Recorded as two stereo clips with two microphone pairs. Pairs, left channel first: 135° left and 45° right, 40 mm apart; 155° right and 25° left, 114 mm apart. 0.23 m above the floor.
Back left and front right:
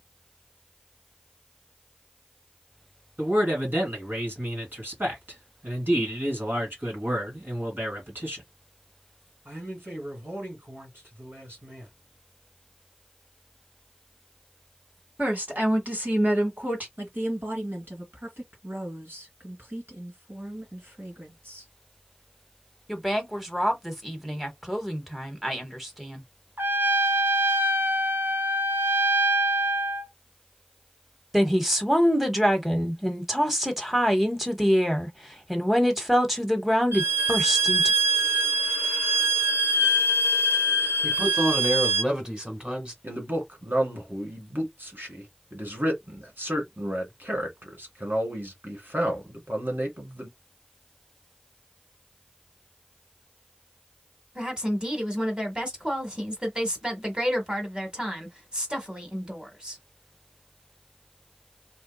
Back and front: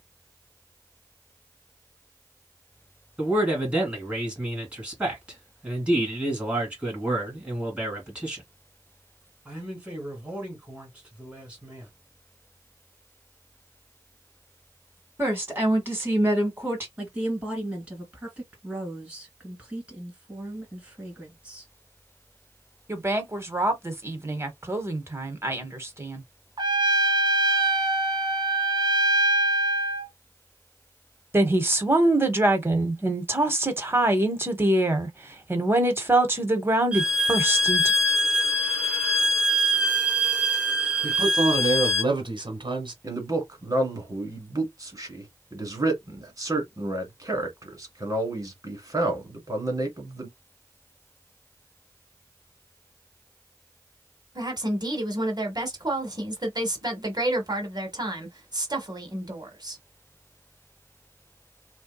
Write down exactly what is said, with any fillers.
The word evidently raised me in its respect, and indeed it is a large good word, and will bear repetition. I am in favor of holding courts to the last man. First, I want to see Madame Court like the embodiment of a perfect rose, complete in form and fragrance. Your bank was robbed this evening at closing time, I understand. Then he swung the dragon and tossed it high into the air, and when it fell to the ground, it burst into... He puts on an air of levity sometimes. In the book Nanhui Butsushi, it is written that certain red characters can always be found upon the nape of the... Perhaps indeed it was one of their best qualities that they spent the greater part of their time stuffily indoors.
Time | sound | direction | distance
3.2 | a man speaking | 50° right | 2.5 m
9.4 | a man speaking | 50° right | 2.5 m
15.2 | a woman speaking | 35° right | 2 m
17.0 | a woman speaking | 50° right | 2.5 m
22.9 | a woman speaking | 30° left | 1.0 m
26.6 | a trumpet | 20° right | 0.5 m
31.3 | a woman speaking | 35° left | 0.9 m
36.9 | a violin | 50° right | 2 m
41.0 | a man speaking | 10° left | 1.6 m
43.0 | a man speaking | 25° right | 1.8 m
54.4 | a woman speaking | 5° left | 1.4 m